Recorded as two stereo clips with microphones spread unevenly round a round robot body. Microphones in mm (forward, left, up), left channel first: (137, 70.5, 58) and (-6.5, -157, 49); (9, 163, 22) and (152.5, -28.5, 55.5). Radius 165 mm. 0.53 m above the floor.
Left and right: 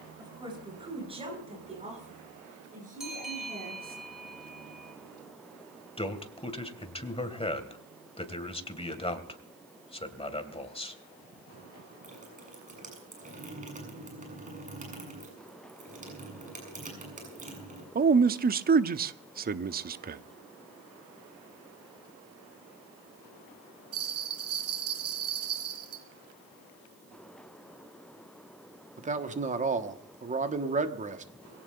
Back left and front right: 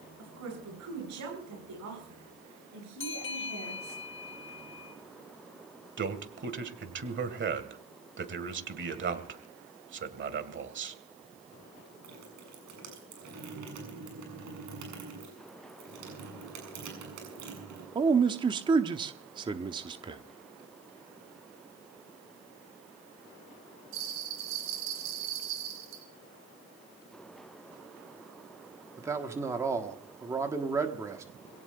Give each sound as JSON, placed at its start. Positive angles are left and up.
{"t": 0.2, "sound": "a woman speaking", "azimuth_deg": -45, "distance_m": 10.0}
{"t": 3.0, "sound": "a bell", "azimuth_deg": 150, "distance_m": 2.5}
{"t": 6.0, "sound": "a man speaking", "azimuth_deg": -10, "distance_m": 2.5}
{"t": 12.0, "sound": "dripping", "azimuth_deg": -60, "distance_m": 7.0}
{"t": 17.9, "sound": "a man speaking", "azimuth_deg": -125, "distance_m": 0.8}
{"t": 23.9, "sound": "a bell", "azimuth_deg": -90, "distance_m": 4.0}
{"t": 29.0, "sound": "a man speaking", "azimuth_deg": -135, "distance_m": 1.4}